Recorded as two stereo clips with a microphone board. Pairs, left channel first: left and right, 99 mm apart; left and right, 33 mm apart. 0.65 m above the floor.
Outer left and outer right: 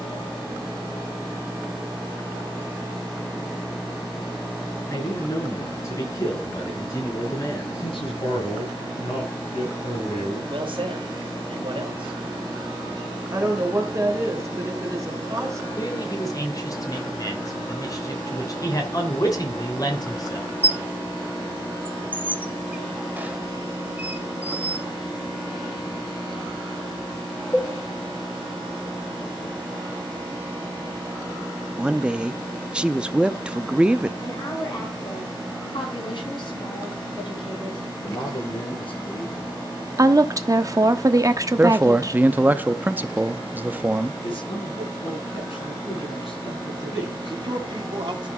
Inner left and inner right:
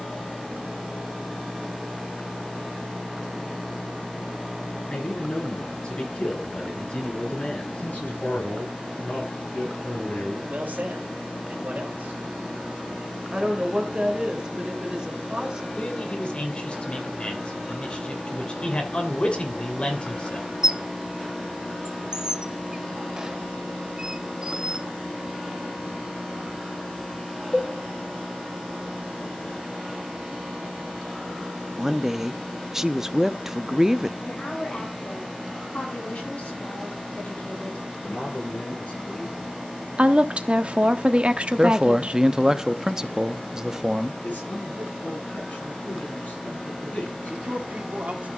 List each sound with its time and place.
4.9 s a man speaking: 35° left (ahead or behind), 7.5 m
7.8 s a man speaking: 75° left (ahead or behind), 5 m
10.5 s a man speaking: 70° right (ahead or behind), 3 m
13.3 s a woman speaking: 35° right (ahead or behind), 2.5 m
15.8 s a man speaking: 40° left (ahead or behind), 3 m
20.6 s a squeak: 20° right (ahead or behind), 0.6 m
27.5 s a cowbell: 20° left (ahead or behind), 4 m
31.8 s a woman speaking: 10° right (ahead or behind), 0.5 m
34.2 s a woman speaking: 45° left (ahead or behind), 3.5 m
35.6 s a woman speaking: 55° left (ahead or behind), 6 m
38.0 s a man speaking: 65° left (ahead or behind), 9 m
40.0 s a woman speaking: 40° right (ahead or behind), 0.9 m
41.6 s a man speaking: 20° right (ahead or behind), 0.5 m
44.2 s a man speaking: 70° left (ahead or behind), 7 m
47.3 s a man speaking: 55° right (ahead or behind), 2.0 m